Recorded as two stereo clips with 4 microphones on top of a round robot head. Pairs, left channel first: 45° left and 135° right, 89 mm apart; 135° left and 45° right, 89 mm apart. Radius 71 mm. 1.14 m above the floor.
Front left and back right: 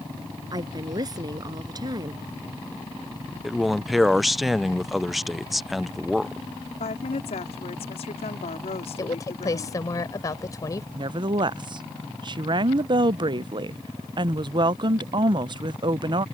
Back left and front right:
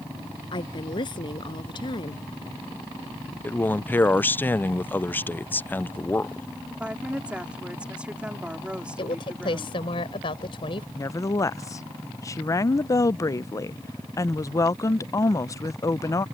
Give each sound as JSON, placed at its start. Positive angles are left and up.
{"t": 0.5, "sound": "a woman speaking", "azimuth_deg": 175}
{"t": 3.4, "sound": "a man speaking", "azimuth_deg": 140}
{"t": 6.8, "sound": "a woman speaking", "azimuth_deg": 35}
{"t": 9.0, "sound": "a woman speaking", "azimuth_deg": 100}
{"t": 11.0, "sound": "a woman speaking", "azimuth_deg": -170}